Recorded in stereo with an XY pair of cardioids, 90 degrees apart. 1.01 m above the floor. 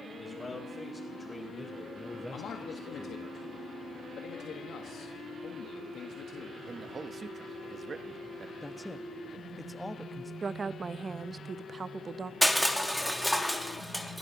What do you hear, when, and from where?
0.2 s a man speaking: 25° left, 4.5 m; by 3.3 s 5° right, 3 m
2.3 s a man speaking: 65° left, 1.5 m
6.7 s a man speaking: 50° right, 1.1 m
8.6 s a man speaking: 10° left, 1.1 m
10.4 s a woman speaking: 40° right, 0.6 m
12.4 s crushing: 5° right, 1.8 m